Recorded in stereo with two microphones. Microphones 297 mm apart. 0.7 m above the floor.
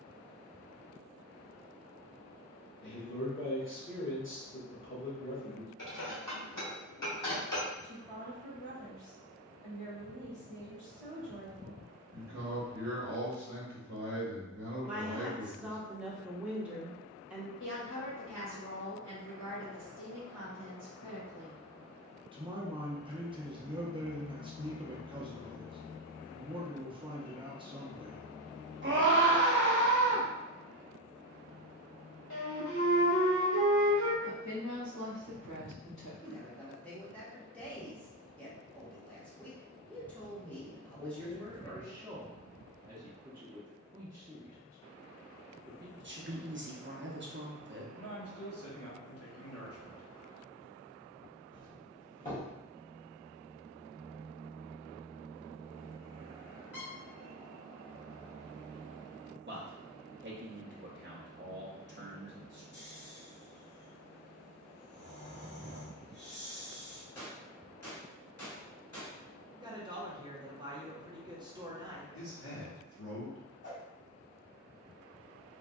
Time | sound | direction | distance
2.8 | a man speaking | 40° left (ahead or behind) | 1.4 m
5.8 | dishes clattering | 80° left | 1.4 m
7.8 | a woman speaking | 65° left (ahead or behind) | 1.7 m
12.1 | a man speaking | 45° right (ahead or behind) | 1.0 m
14.8 | a woman speaking | 5° right (ahead or behind) | 0.9 m
17.6 | a woman speaking | 70° left (ahead or behind) | 1.8 m
22.3 | a man speaking | 15° right (ahead or behind) | 0.8 m
28.8 | a scream | 40° right (ahead or behind) | 1.0 m
32.3 | a flute | 60° left (ahead or behind) | 1.1 m
34.2 | a woman speaking | 60° left (ahead or behind) | 1.7 m
36.2 | a man speaking | 5° left (ahead or behind) | 1.2 m
40.9 | a man speaking | 10° right (ahead or behind) | 0.7 m
46.0 | a woman speaking | 40° right (ahead or behind) | 0.8 m
48.0 | a man speaking | 50° left (ahead or behind) | 0.9 m
51.5 | a doorbell | 25° left (ahead or behind) | 1.5 m
56.7 | a squeak | 80° left | 1.3 m
59.5 | a man speaking | 35° right (ahead or behind) | 0.6 m
62.7 | snoring | 35° left (ahead or behind) | 1.2 m
67.2 | a gunshot | 70° left (ahead or behind) | 1.5 m
69.5 | a man speaking | 15° right (ahead or behind) | 0.9 m
72.1 | a man speaking | 45° left (ahead or behind) | 1.3 m
73.6 | a whoosh | 70° left (ahead or behind) | 1.6 m